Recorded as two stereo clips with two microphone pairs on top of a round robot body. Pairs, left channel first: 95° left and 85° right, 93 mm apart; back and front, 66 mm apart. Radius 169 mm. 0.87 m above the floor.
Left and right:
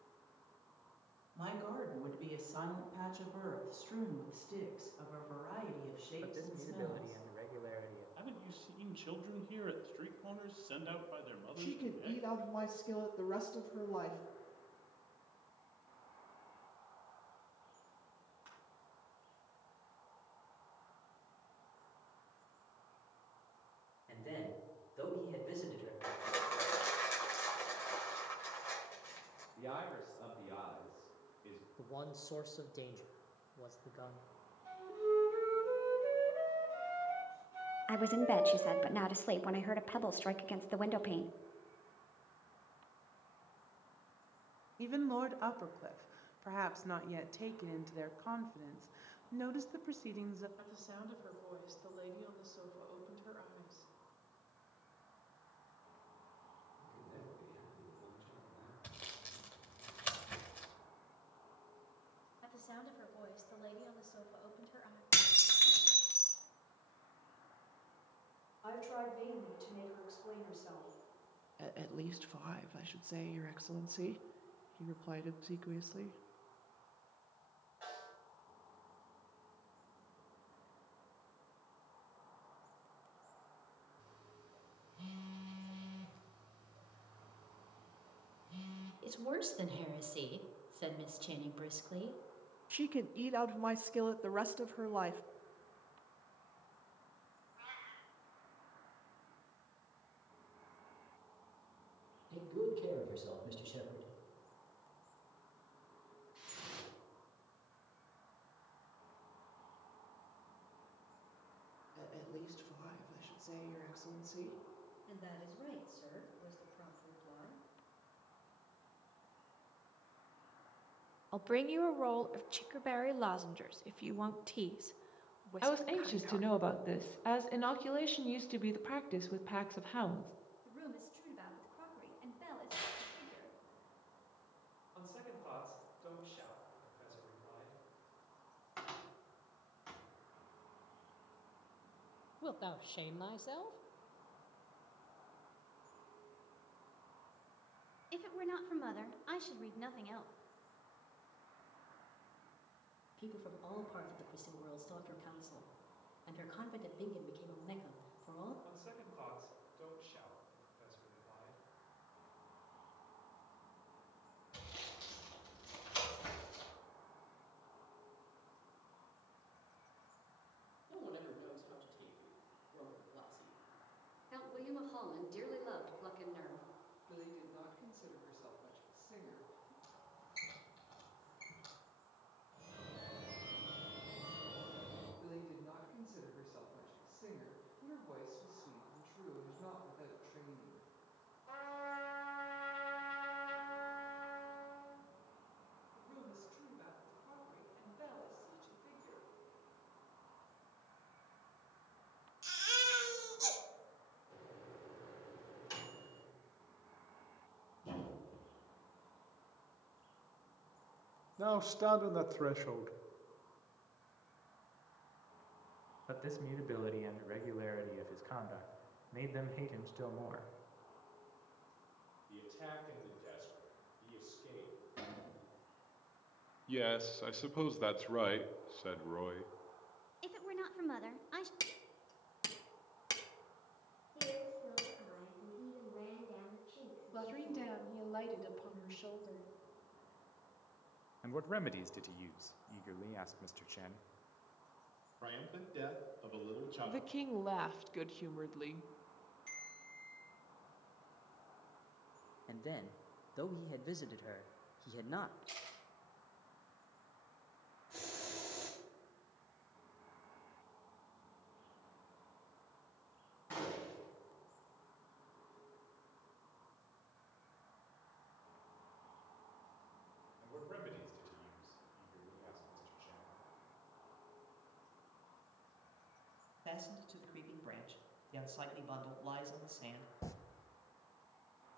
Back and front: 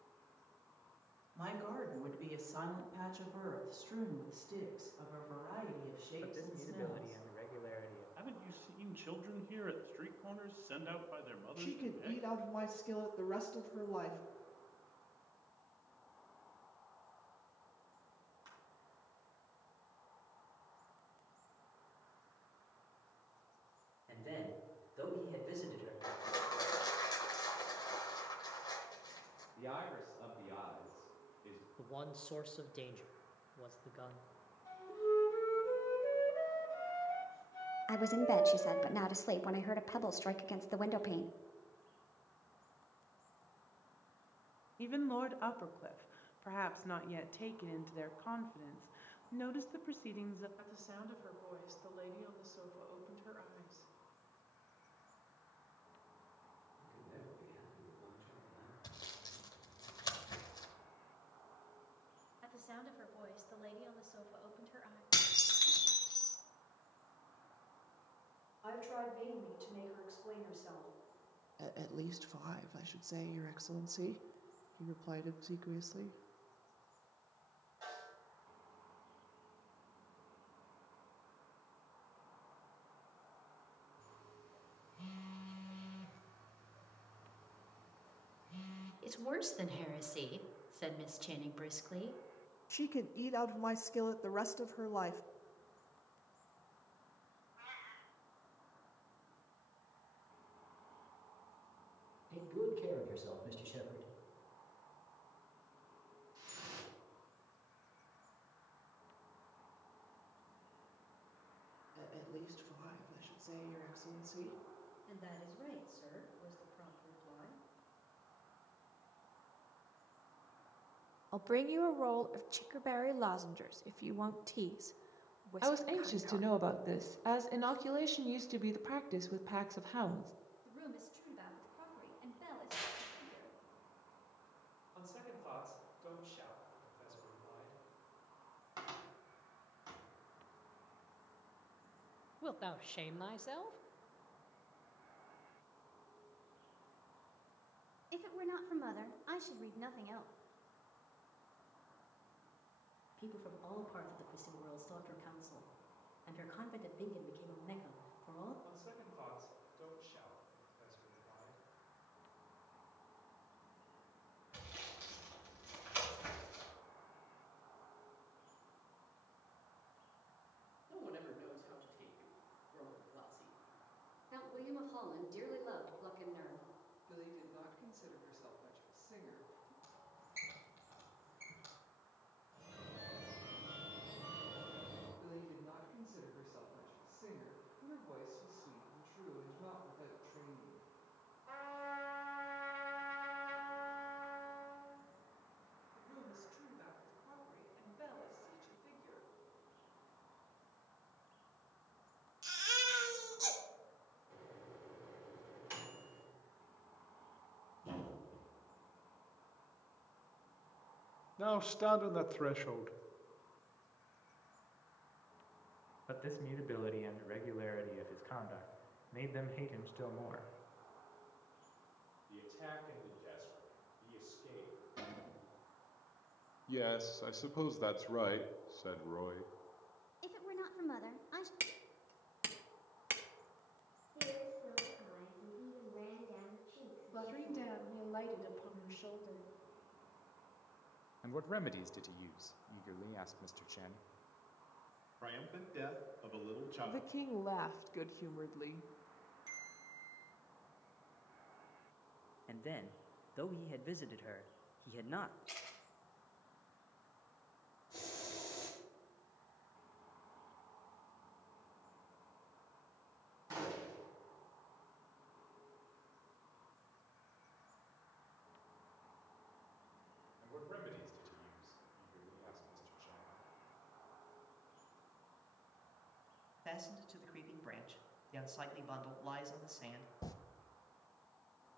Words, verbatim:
My garden would be a silent patch of earth strewn with sticks of a variety of But shapes this and mutability and smells. the regularity of Haven't you seen children here at street corners sent out by their mothers She to could eat beg? out of my skillet the rest of her life. And then, though he had visited her, the iris of the eyes is the one source of danger was the gun. I was in bed, she said, but not asleep when I heard a pebble strike against the window pane. Even Lord Uppercliff, perhaps not yet taken into their confidence, noticed the proceedings of... At the sound of her voice, the lady on the sofa opened her eyes. You could never be happy with one child now. At the sound of her voice, the lady on the sofa opened her eyes. I've tried vainly to make her explain herself. At, at least five, I should say, Your Excellency, he replied obsequiously. It's worse than heresy, said Miss Chaney briskly. She could eat out of my skillet the rest of her life. Take good care of yourself, Mister Shepherd. At, at least five, I should say, Your Excellency. And that is right, sir, was the prompt reply. I'll bring you a roll of chickerberry lozenges if you won't tease. I was anxious to know about this, as inoculation used to be the practice with packs of hounds. The room is strewn about with crockery, and Belle is figure. On second thoughts, don't shout, the professor replied. Wilt thou shame thyself? If it were not for Mother, I should read nothing else. People from all parts of the crystal world sought her counsel, and her convent at Bingen became a mecca for all. On second thoughts, don't shout, the professor replied. No one ever knows how to take you, Robert Blasi. Count William of Holland dearly loved pluck and nerve. Billy did not consider herself much of a singer. Billy did not consider herself much of a singer, but her voice was sweet and true and not without training. The room is strewn about with crockery, and Belle is such a figure. Now stand on the threshold. But this mutability and irregularity of his conduct made them hate him still more. The attack and the desperate, the escape. Yes, I suppose that's right, said Roy. If it were not for Mother, I should... Tears filled her eyes and even ran down her cheeks. Fluttering down, he alighted upon her shoulder. And what remedies did he use? Eagerly asked Mister Chen. Triumphant death of a little child. The king laughed good-humoredly. And then, though he had visited her, he had not. And what remedies did he use? Eagerly asked Mister Chen. Fastened to the creeping branch, the unsightly bundle lies on the sand.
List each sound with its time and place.
1.4 s a woman speaking: 60° right, 2 m; by 7.2 s 20° left, 3 m
6.2 s a man speaking: 130° right, 0.8 m
8.2 s a man speaking: 60° right, 0.9 m
11.6 s a woman speaking: 105° left, 1.2 m
18.4 s crushing: 10° right, 3 m
24.1 s a man speaking: 35° left, 4 m
26.0 s crushing: 160° left, 1.2 m
29.6 s a man speaking: 25° right, 1.8 m
31.8 s a man speaking: 105° left, 0.7 m
34.6 s a flute: 140° right, 0.7 m
37.9 s a woman speaking: 155° left, 0.8 m
44.8 s a woman speaking: 135° right, 0.7 m
50.6 s a woman speaking: 40° right, 1.5 m
56.8 s a man speaking: 45° right, 4 m
58.8 s sawing: 170° left, 1.2 m
62.4 s a woman speaking: 65° left, 1.8 m
65.1 s dishes clattering: 160° left, 0.8 m
68.6 s a woman speaking: 55° left, 5 m
71.6 s a woman speaking: 5° right, 0.6 m
77.8 s a snare drum: 10° right, 4 m
84.0 s a phone buzzing: 105° right, 0.9 m
89.0 s a woman speaking: 85° right, 1.1 m
92.7 s a woman speaking: 155° right, 0.6 m
97.6 s a cat meowing: 40° right, 1.3 m
102.3 s a man speaking: 50° right, 3.5 m
106.3 s dripping: straight ahead, 2.5 m
112.0 s a woman speaking: 40° left, 2.5 m
115.1 s a woman speaking: 85° left, 2.0 m
121.3 s a woman speaking: straight ahead, 0.6 m
125.6 s a woman speaking: 25° left, 0.7 m
130.7 s a woman speaking: 10° right, 1.6 m
132.7 s a gunshot: 85° left, 2.0 m
134.9 s a man speaking: 10° right, 4.5 m
138.8 s a cupboard door: 15° left, 1.1 m
142.4 s a man speaking: 100° left, 0.5 m
148.1 s a woman speaking: 25° left, 0.9 m
153.2 s a woman speaking: 120° left, 1.7 m
158.7 s a man speaking: 5° right, 4.5 m
164.5 s sawing: 60° left, 3.5 m
170.9 s a woman speaking: 55° right, 4.5 m
174.3 s a woman speaking: 15° left, 2.5 m
177.1 s a woman speaking: 15° right, 4.5 m
179.8 s a squeak: 55° left, 3 m
182.5 s a phone ringing: 25° right, 4.5 m
185.2 s a woman speaking: 5° right, 2 m
191.5 s a trumpet: 65° left, 2 m
195.9 s a woman speaking: 25° right, 4 m
202.4 s a baby crying: 30° right, 1.6 m
204.3 s a microwave: 50° left, 3.5 m
207.8 s a thud: 55° left, 2.5 m
211.4 s a man speaking: 105° right, 0.8 m
216.1 s a man speaking: 130° right, 1.1 m
222.3 s a man speaking: 10° right, 2.5 m
225.0 s a cupboard door: 15° right, 4.5 m
226.7 s a man speaking: 170° left, 0.7 m
230.2 s a woman speaking: 175° left, 0.7 m
231.6 s hammering: 55° left, 1.0 m
234.2 s a woman speaking: 30° left, 3 m
237.1 s a woman speaking: 135° left, 1.4 m
241.2 s a man speaking: 150° left, 0.5 m
245.2 s a man speaking: 50° right, 1.5 m
246.8 s a woman speaking: 175° left, 0.6 m
249.5 s a bell: 15° left, 2.5 m
252.5 s a man speaking: 125° left, 0.5 m
255.5 s a camera shutter: 90° right, 0.7 m
257.9 s a hiss: 170° right, 0.7 m
263.5 s a gunshot: 30° left, 3.5 m
270.4 s a man speaking: 15° right, 4.5 m
276.6 s a man speaking: 80° right, 1.4 m
280.2 s a toilet flushing: 150° left, 0.5 m